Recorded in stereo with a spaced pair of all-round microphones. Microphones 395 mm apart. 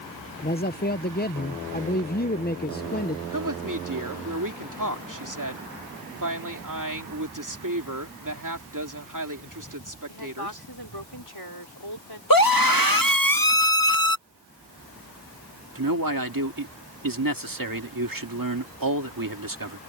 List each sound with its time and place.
0.4 s a man speaking: 25° left (ahead or behind)
3.3 s a woman speaking: 50° right (ahead or behind)
10.1 s a woman speaking: 70° left (ahead or behind)
12.3 s a scream: 60° left (ahead or behind)
15.8 s a man speaking: 55° right (ahead or behind)